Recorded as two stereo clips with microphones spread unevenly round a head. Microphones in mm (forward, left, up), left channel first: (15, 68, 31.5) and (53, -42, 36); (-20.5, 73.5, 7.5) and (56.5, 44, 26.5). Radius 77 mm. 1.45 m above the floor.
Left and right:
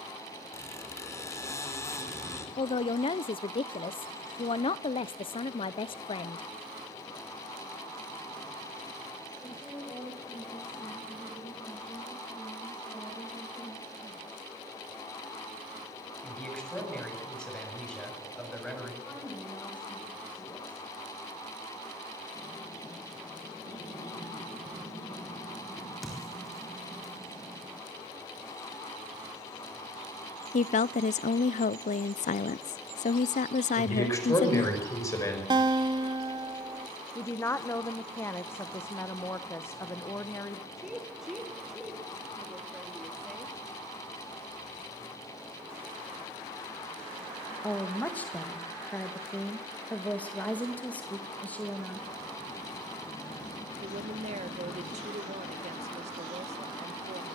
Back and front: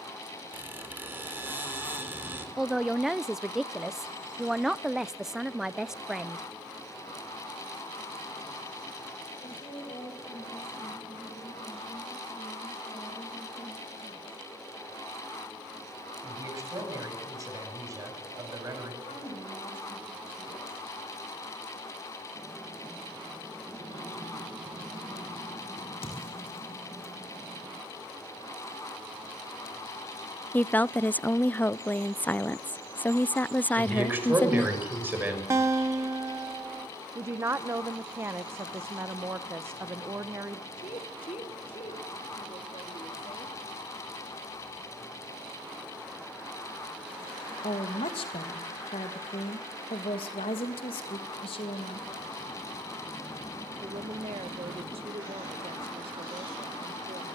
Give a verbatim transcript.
Although your nose is ridiculous, you are not the less the son of my best friend. The extraordinary feats of amnesia of the Reverend. He felt that his only hope lay in silence, so he sat beside the her and extraordinary feats of amnesia. We do not know the mechanics of this metamorphosis of an ordinary... Oh, much better, cried the queen, her voice rising to a squeak as she went on. The woman there voted two to one against Mister Wilson.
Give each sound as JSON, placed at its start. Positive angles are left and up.
{"t": 0.5, "sound": "a squeak", "azimuth_deg": 45, "distance_m": 3.5}
{"t": 2.6, "sound": "a man speaking", "azimuth_deg": 65, "distance_m": 0.5}
{"t": 9.4, "sound": "a woman speaking", "azimuth_deg": 180, "distance_m": 8.0}
{"t": 16.2, "sound": "a man speaking", "azimuth_deg": 25, "distance_m": 7.5}
{"t": 19.1, "sound": "a woman speaking", "azimuth_deg": -170, "distance_m": 8.5}
{"t": 25.8, "sound": "a crack", "azimuth_deg": -160, "distance_m": 4.0}
{"t": 30.5, "sound": "a woman speaking", "azimuth_deg": 90, "distance_m": 0.5}
{"t": 33.8, "sound": "a man speaking", "azimuth_deg": 45, "distance_m": 7.0}
{"t": 35.5, "sound": "a guitar", "azimuth_deg": -40, "distance_m": 1.0}
{"t": 37.1, "sound": "a woman speaking", "azimuth_deg": 40, "distance_m": 1.0}
{"t": 40.8, "sound": "a woman speaking", "azimuth_deg": -160, "distance_m": 2.5}
{"t": 47.6, "sound": "a woman speaking", "azimuth_deg": -170, "distance_m": 1.9}
{"t": 53.8, "sound": "a woman speaking", "azimuth_deg": -45, "distance_m": 1.2}